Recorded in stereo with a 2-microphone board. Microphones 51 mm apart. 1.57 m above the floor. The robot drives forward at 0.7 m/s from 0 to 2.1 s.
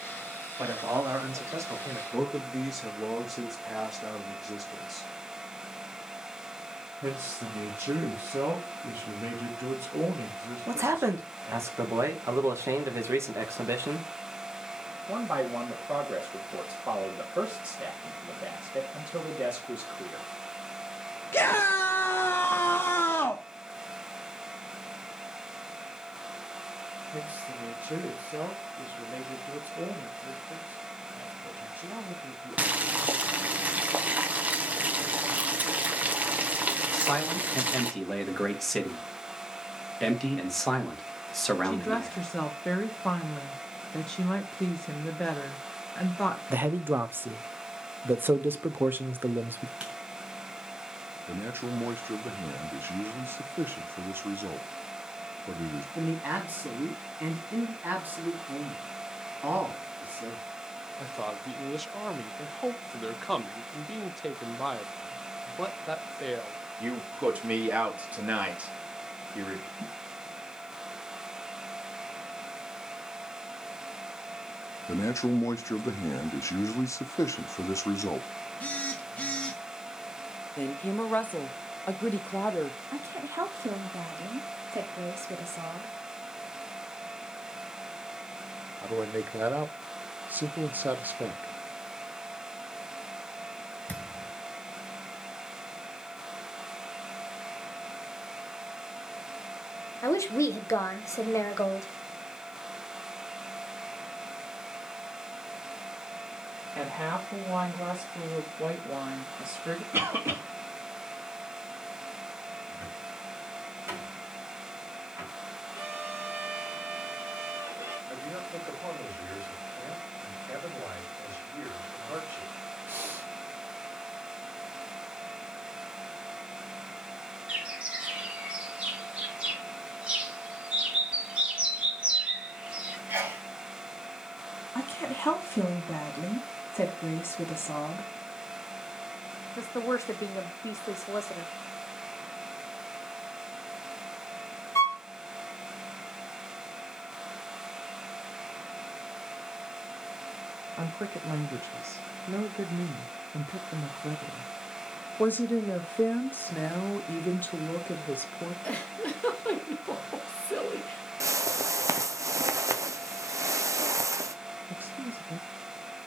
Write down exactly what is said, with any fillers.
But if all are unsuccessful, both of these have long since passed out of existence. It's the nature itself which will make it to its own existence. What's happened? Asked the boy, a little ashamed of his recent exhibition. One by one, the progress reports followed the first stack into the basket until the desk was clear. Go! It's the nature itself which will make it to its own existence. Silent and empty lay the great city. Empty and silent, surrounding. She dressed herself very finely, that she might please him the better, and thought the heavy dropsy, but so disproportioned as the limbs would keep. The natural moisture of the hand is usually sufficient for this result. But it is in the absolute, and in the absolute only, all the same. I thought of the English army and hoped for their coming and being taken by them, but that failed. You put me out tonight, he repeated. The natural moisture of the hand is usually sufficient for this result. Then came a rustle, a gritty clatter. I can't help feeling badly, said Grace with a sob. How do I make that out? Simple and satisfactory. I wish we had gone, said Marigold. Add half a wine glass full of white wine, a sprig. I do not look upon those years of camp and cabin life as years of hardship. I can't help feeling badly, said Grace with a sob. That's the worst of being a beastly solicitor. On cricket languages, know good meaning and pick them up readily. Was it an offense now even to look at his portrait? Oh, silly. Excuse me.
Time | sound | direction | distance
0.6 | a man speaking | 55° right (ahead or behind) | 1.8 m
2.1 | a man speaking | 5° right (ahead or behind) | 1.2 m
7.0 | a man speaking | 45° right (ahead or behind) | 2.0 m
10.7 | a man speaking | 60° right (ahead or behind) | 1.1 m
15.1 | a man speaking | 25° right (ahead or behind) | 1.7 m
21.3 | a scream | 45° left (ahead or behind) | 0.5 m
27.1 | a man speaking | 30° right (ahead or behind) | 1.5 m
32.6 | boiling | 30° right (ahead or behind) | 0.9 m
36.9 | a man speaking | 5° left (ahead or behind) | 1.3 m
41.6 | a woman speaking | 10° left (ahead or behind) | 0.8 m
46.5 | a man speaking | 40° right (ahead or behind) | 0.6 m
49.8 | writing | 20° right (ahead or behind) | 2.5 m
51.3 | a man speaking | 45° right (ahead or behind) | 0.9 m
56.0 | a man speaking | 40° right (ahead or behind) | 2.5 m
61.0 | a man speaking | centre (ahead or behind) | 0.6 m
66.8 | a man speaking | 25° right (ahead or behind) | 1.4 m
69.8 | a snare drum | 25° right (ahead or behind) | 2.5 m
74.9 | a man speaking | 80° left | 0.7 m
78.6 | a phone buzzing | 25° left (ahead or behind) | 1.2 m
80.6 | a woman speaking | 35° left (ahead or behind) | 0.7 m
82.9 | a woman speaking | 60° right (ahead or behind) | 1.0 m
88.8 | a man speaking | 35° right (ahead or behind) | 0.6 m
93.9 | a thud | 40° left (ahead or behind) | 1.8 m
100.0 | a woman speaking | 75° left (ahead or behind) | 1.0 m
106.8 | a woman speaking | 30° right (ahead or behind) | 1.6 m
109.9 | a cough | 55° right (ahead or behind) | 2.5 m
112.7 | a cupboard door | 60° right (ahead or behind) | 2.5 m
115.7 | a violin | 55° right (ahead or behind) | 3 m
118.1 | a man speaking | 55° right (ahead or behind) | 2.5 m
122.9 | breathing | 40° right (ahead or behind) | 1.4 m
127.5 | a bird | 25° right (ahead or behind) | 1.4 m
133.1 | a sneeze | 45° right (ahead or behind) | 1.4 m
134.8 | a woman speaking | 45° left (ahead or behind) | 1.7 m
139.6 | a woman speaking | 70° left (ahead or behind) | 0.8 m
144.8 | a violin | 60° left (ahead or behind) | 0.9 m
150.8 | a woman speaking | 60° right (ahead or behind) | 0.5 m
155.2 | a woman speaking | 35° left (ahead or behind) | 0.7 m
158.6 | a giggle | 25° left (ahead or behind) | 1.3 m
161.2 | a whoosh | 85° right | 0.6 m
164.7 | a woman speaking | 40° right (ahead or behind) | 0.9 m